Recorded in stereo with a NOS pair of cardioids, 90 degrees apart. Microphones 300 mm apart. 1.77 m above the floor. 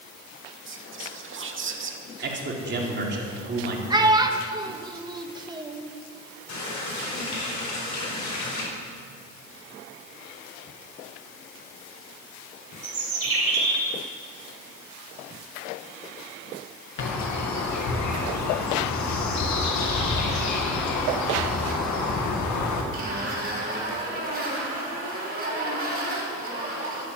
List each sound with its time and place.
0.7 s whispering: 45° right, 2.5 m
2.2 s a man speaking: 35° right, 4.5 m
3.9 s a child speaking: 15° right, 1.8 m
6.5 s a running tap: 65° left, 5.5 m
12.8 s a bird: 50° right, 4 m
17.0 s a bird: 65° left, 2.5 m
22.9 s a zipper: 30° right, 6.5 m